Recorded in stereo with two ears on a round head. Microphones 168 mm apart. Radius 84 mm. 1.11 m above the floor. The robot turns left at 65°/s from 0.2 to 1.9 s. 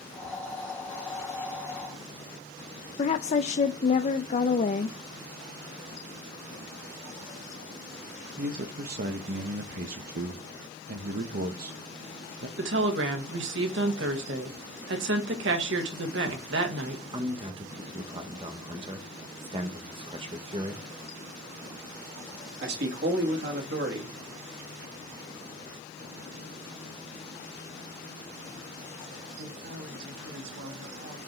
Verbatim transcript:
Perhaps I should never have gone away. He is at her side again in a pace or two, and he reports that the telegram, received on Thursday, had sent the cashier to the bank that night. Undoubtedly, the button-down printer, standing with his crutch with fury. I speak wholly without authority.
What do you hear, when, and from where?
3.0 s a woman speaking: 35° left (ahead or behind), 0.5 m
8.4 s a man speaking: 50° right (ahead or behind), 0.7 m
12.6 s a woman speaking: 65° right (ahead or behind), 1.6 m
17.1 s a man speaking: 30° right (ahead or behind), 1.0 m
22.6 s a man speaking: 60° right (ahead or behind), 1.4 m
29.4 s a woman speaking: 75° right (ahead or behind), 1.5 m